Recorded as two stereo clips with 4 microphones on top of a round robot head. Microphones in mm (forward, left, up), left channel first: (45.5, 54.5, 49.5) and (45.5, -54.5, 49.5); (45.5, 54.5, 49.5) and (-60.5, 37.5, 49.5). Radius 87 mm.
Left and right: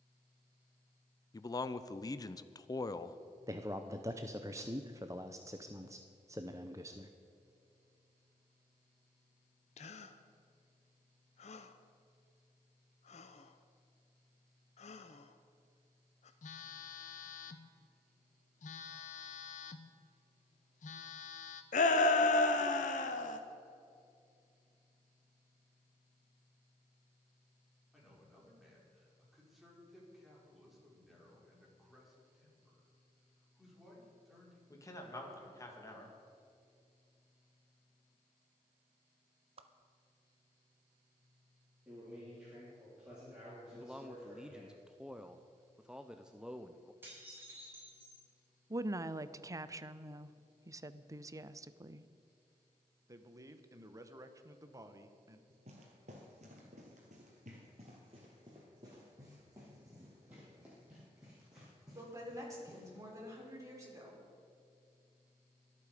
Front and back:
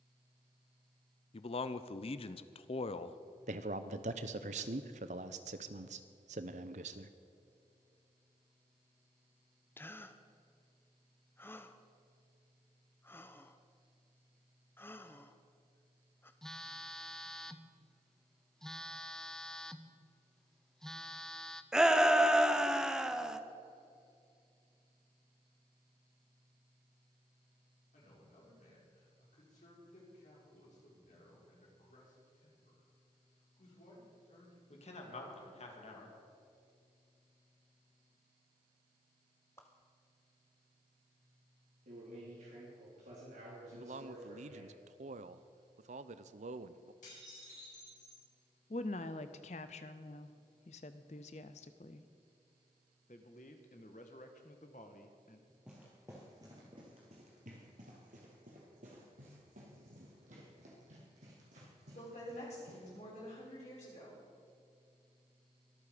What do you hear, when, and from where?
1.3 s a man speaking: 35° left, 0.6 m
3.5 s a man speaking: 160° right, 0.6 m
9.8 s a gasp: 75° left, 0.7 m
16.4 s a phone buzzing: 95° left, 0.7 m
21.7 s a shout: 105° left, 0.9 m
27.9 s a man speaking: straight ahead, 5 m
34.7 s a man speaking: 30° left, 2.5 m
39.6 s a whoosh: 65° right, 0.7 m
41.9 s a man speaking: 170° right, 4 m
43.7 s a man speaking: 175° right, 0.5 m
47.0 s dishes clattering: 20° right, 7 m
48.7 s a woman speaking: 30° right, 0.6 m
53.1 s a man speaking: 30° right, 1.1 m
55.5 s footsteps: 85° right, 2.5 m; by 63.0 s straight behind, 6 m
62.0 s a woman speaking: 30° right, 5.5 m